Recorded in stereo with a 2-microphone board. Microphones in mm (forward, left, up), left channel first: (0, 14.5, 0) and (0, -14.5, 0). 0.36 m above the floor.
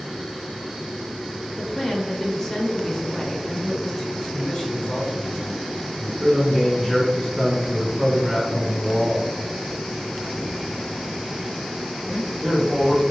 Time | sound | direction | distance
1.6 | a woman speaking | 15° left (ahead or behind) | 0.8 m
4.2 | a man speaking | 40° left (ahead or behind) | 1.2 m
6.2 | a man speaking | 20° left (ahead or behind) | 1.1 m
12.1 | a man speaking | centre (ahead or behind) | 1.1 m